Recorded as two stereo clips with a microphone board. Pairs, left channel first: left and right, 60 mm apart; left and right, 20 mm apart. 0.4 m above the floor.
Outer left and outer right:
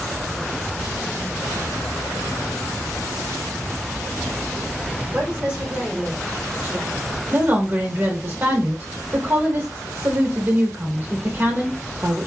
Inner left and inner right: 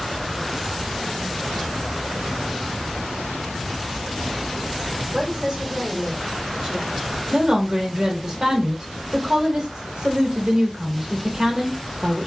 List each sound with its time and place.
5.1 s a woman speaking: 25° right (ahead or behind), 1.2 m
7.3 s a woman speaking: 35° right (ahead or behind), 1.0 m